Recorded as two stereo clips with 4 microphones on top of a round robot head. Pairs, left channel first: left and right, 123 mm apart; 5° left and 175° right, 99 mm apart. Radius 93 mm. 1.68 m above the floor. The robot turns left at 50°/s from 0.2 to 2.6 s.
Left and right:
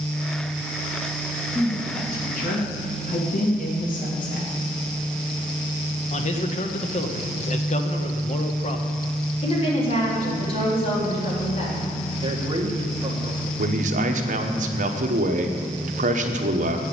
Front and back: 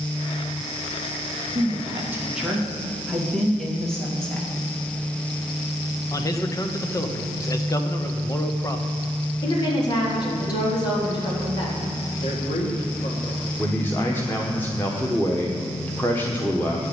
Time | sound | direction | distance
1.6 | a woman speaking | 140° left | 2.5 m
6.1 | a man speaking | 60° left | 1.2 m
9.4 | a woman speaking | 50° left | 4 m
12.2 | a man speaking | 35° right | 2 m
13.6 | a man speaking | 75° right | 1.0 m